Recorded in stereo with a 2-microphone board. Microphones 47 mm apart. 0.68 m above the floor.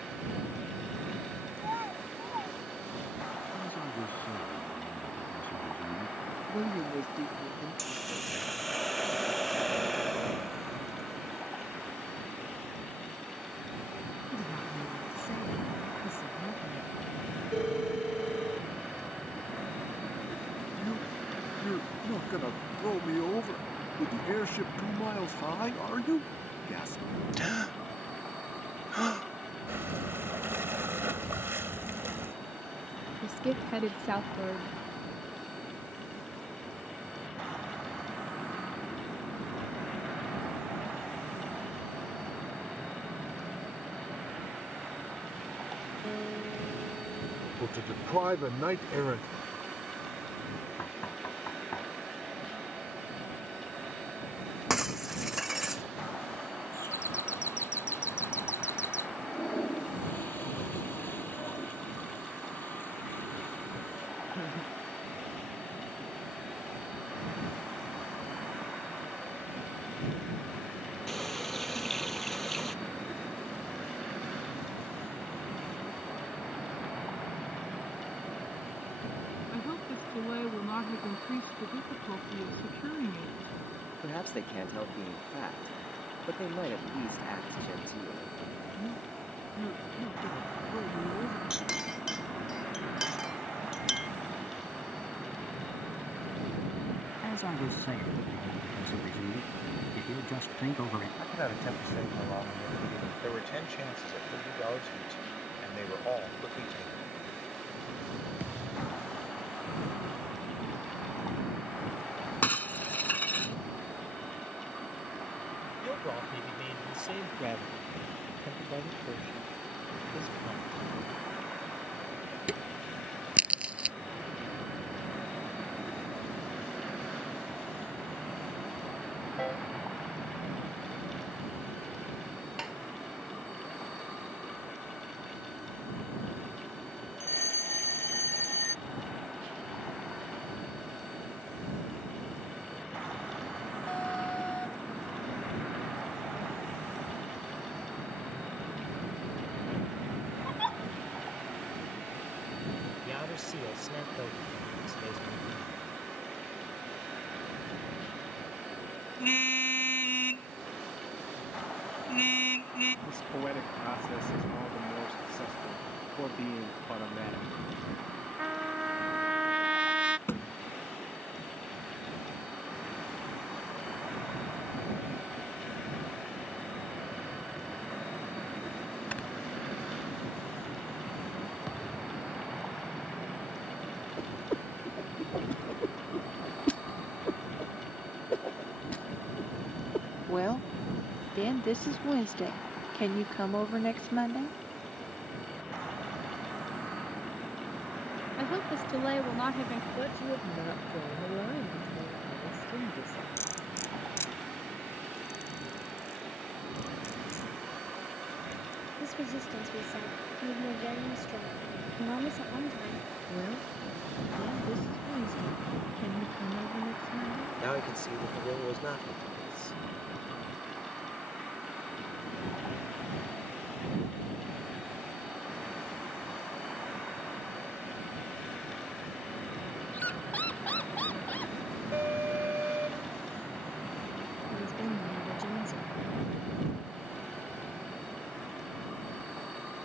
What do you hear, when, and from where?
1.6 s a child speaking: 65° right (ahead or behind); by 3.3 s 30° right (ahead or behind)
3.5 s a man speaking: 45° left (ahead or behind)
6.5 s a woman speaking: 25° right (ahead or behind)
7.8 s a hiss: centre (ahead or behind)
14.3 s a woman speaking: 65° left (ahead or behind)
17.5 s a phone ringing: 20° right (ahead or behind)
20.8 s a man speaking: 55° left (ahead or behind)
27.3 s a gasp: 10° left (ahead or behind)
29.7 s breathing: 65° right (ahead or behind)
33.2 s a woman speaking: 20° right (ahead or behind)
46.0 s a guitar: 5° right (ahead or behind)
47.6 s a man speaking: 60° right (ahead or behind)
50.8 s knocking: 60° left (ahead or behind)
54.7 s breaking glass: 10° right (ahead or behind)
56.7 s a doorbell: 80° left
59.2 s a toilet flushing: 50° left (ahead or behind)
64.3 s laughter: 45° left (ahead or behind)
71.1 s a running tap: 5° left (ahead or behind)
79.5 s a woman speaking: 40° left (ahead or behind)
84.0 s a man speaking: 40° left (ahead or behind)
88.8 s a man speaking: 80° left
91.5 s a clink: 15° right (ahead or behind)
97.2 s a man speaking: 55° left (ahead or behind)
101.2 s a man speaking: 80° left
103.2 s a man speaking: 15° left (ahead or behind)
108.4 s a thud: 45° right (ahead or behind)
112.4 s breaking glass: 45° left (ahead or behind)
115.8 s a man speaking: 25° right (ahead or behind)
117.4 s a man speaking: 30° right (ahead or behind)
122.5 s a crack: 30° right (ahead or behind)
129.4 s a piano: 10° left (ahead or behind)
132.6 s tapping: 15° right (ahead or behind)
137.2 s a fire alarm: 60° left (ahead or behind)
143.9 s an alarm: 30° left (ahead or behind)
150.4 s a giggle: 30° left (ahead or behind)
153.0 s a man speaking: 10° right (ahead or behind)
159.2 s a car horn: 55° left (ahead or behind)
163.1 s a man speaking: 20° left (ahead or behind)
168.4 s a trumpet: 25° right (ahead or behind)
170.3 s a thud: 70° left (ahead or behind)
179.1 s snoring: 30° left (ahead or behind)
181.7 s a thud: 15° left (ahead or behind)
184.2 s a whoosh: 35° left (ahead or behind)
190.3 s a woman speaking: 35° left (ahead or behind)
198.4 s a woman speaking: 25° left (ahead or behind)
200.0 s a woman speaking: 65° left (ahead or behind)
203.4 s cutlery clinking: 75° left (ahead or behind)
209.0 s a woman speaking: 10° right (ahead or behind)
213.3 s a woman speaking: 25° left (ahead or behind)
217.6 s a man speaking: 25° left (ahead or behind)
229.9 s a squeak: 40° left (ahead or behind)
231.9 s an alarm: 60° right (ahead or behind)
234.5 s a woman speaking: 5° left (ahead or behind)